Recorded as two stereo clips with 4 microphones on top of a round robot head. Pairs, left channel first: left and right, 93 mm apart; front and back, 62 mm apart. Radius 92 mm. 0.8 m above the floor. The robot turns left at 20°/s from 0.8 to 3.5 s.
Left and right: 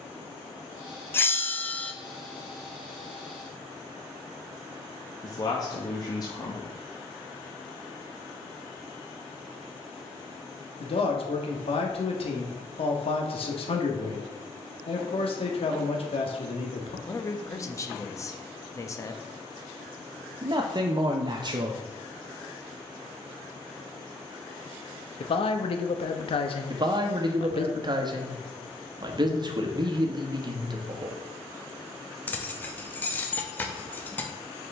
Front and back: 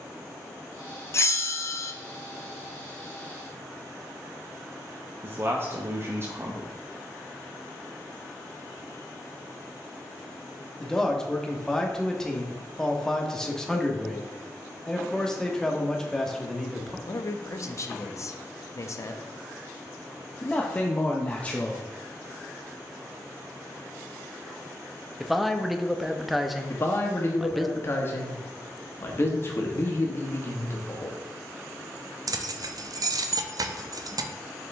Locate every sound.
1.1 s a bell: 30° left, 0.7 m; by 1.9 s 15° left, 0.7 m
5.2 s a man speaking: 135° left, 0.9 m
10.8 s a man speaking: 80° left, 1.3 m
17.1 s a man speaking: 35° left, 0.9 m
20.4 s a man speaking: 65° right, 0.6 m
25.2 s a man speaking: 90° left, 0.8 m
26.7 s a man speaking: 50° right, 1.1 m
32.3 s keys jangling: 160° left, 0.6 m